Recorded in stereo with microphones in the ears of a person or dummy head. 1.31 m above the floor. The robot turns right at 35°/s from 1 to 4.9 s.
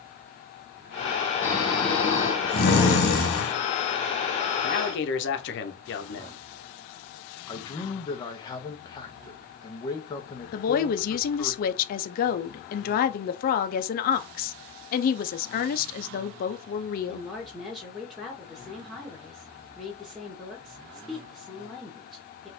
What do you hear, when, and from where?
1.4 s snoring: 15° left, 2 m; by 3.5 s 90° left, 2 m
4.6 s a man speaking: 55° left (ahead or behind), 0.8 m; by 6.4 s 60° left (ahead or behind), 0.8 m
7.5 s a man speaking: 20° left (ahead or behind), 1.0 m
10.5 s a woman speaking: 50° left (ahead or behind), 0.6 m
17.1 s a woman speaking: centre (ahead or behind), 1.2 m